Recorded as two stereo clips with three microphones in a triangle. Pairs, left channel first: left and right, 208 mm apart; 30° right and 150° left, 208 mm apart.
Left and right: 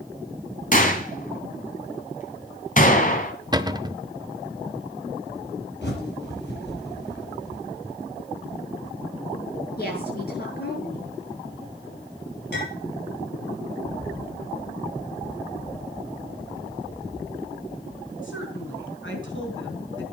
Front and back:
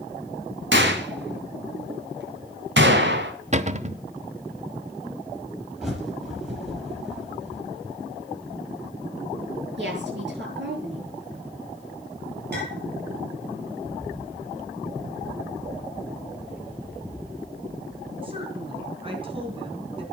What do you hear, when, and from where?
0.7 s a gunshot: 135° left, 2 m
3.5 s a cupboard door: 155° right, 0.8 m
5.8 s a bird: 60° left, 5.5 m
9.8 s a woman speaking: 125° left, 8.5 m
12.5 s a clink: 115° left, 7 m
13.8 s a bird: 10° left, 4 m
18.2 s a woman speaking: 85° left, 4.5 m